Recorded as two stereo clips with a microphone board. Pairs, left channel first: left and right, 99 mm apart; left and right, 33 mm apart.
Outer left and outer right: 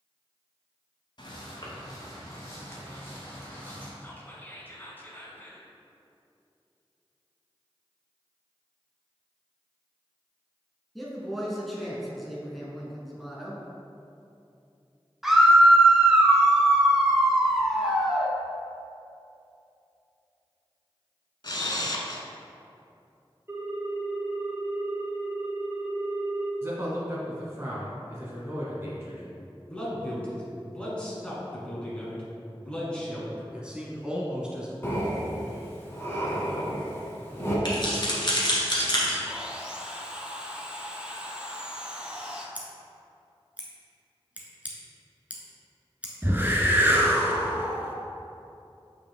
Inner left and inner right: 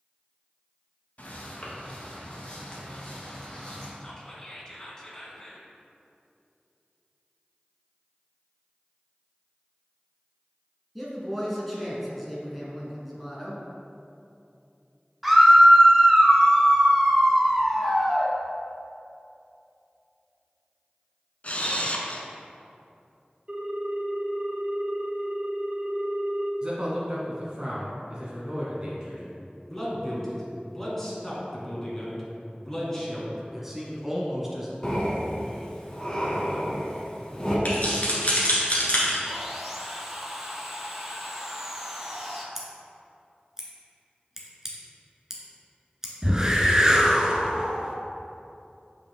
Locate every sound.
1.2 s footsteps: 45° left (ahead or behind), 1.9 m; by 3.9 s 20° left (ahead or behind), 3.5 m
4.0 s whispering: 20° left (ahead or behind), 1.1 m
10.9 s a man speaking: centre (ahead or behind), 1.5 m
15.2 s a scream: 5° right (ahead or behind), 1.3 m
21.4 s a camera shutter: 45° left (ahead or behind), 0.7 m
23.5 s a ringtone: 25° right (ahead or behind), 1.4 m
26.6 s a man speaking: 25° right (ahead or behind), 1.3 m
29.7 s a man speaking: 10° left (ahead or behind), 1.7 m
33.5 s a man speaking: 10° right (ahead or behind), 1.0 m
34.8 s breathing: 25° left (ahead or behind), 1.3 m
37.6 s keys jangling: 50° left (ahead or behind), 1.6 m
39.3 s sawing: 10° right (ahead or behind), 0.8 m
42.5 s scissors: 15° right (ahead or behind), 1.1 m
46.2 s a whoosh: 20° right (ahead or behind), 0.7 m